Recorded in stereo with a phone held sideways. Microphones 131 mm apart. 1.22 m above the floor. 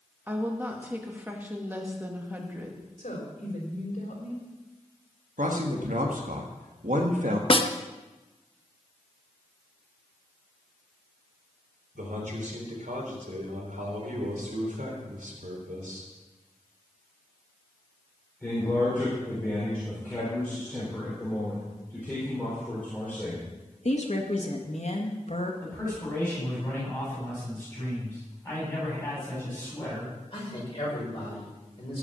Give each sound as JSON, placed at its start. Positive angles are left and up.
{"t": 0.3, "sound": "a woman speaking", "side_deg": -15, "distance_m": 2.0}
{"t": 3.0, "sound": "a woman speaking", "side_deg": 75, "distance_m": 3.5}
{"t": 5.4, "sound": "a man speaking", "side_deg": -80, "distance_m": 1.5}
{"t": 7.5, "sound": "a snare drum", "side_deg": 45, "distance_m": 0.8}
{"t": 11.9, "sound": "a man speaking", "side_deg": -80, "distance_m": 3.5}
{"t": 18.4, "sound": "a man speaking", "side_deg": 10, "distance_m": 4.0}
{"t": 23.9, "sound": "a woman speaking", "side_deg": 60, "distance_m": 2.0}
{"t": 25.6, "sound": "a man speaking", "side_deg": 20, "distance_m": 8.0}
{"t": 30.3, "sound": "a man speaking", "side_deg": 45, "distance_m": 6.0}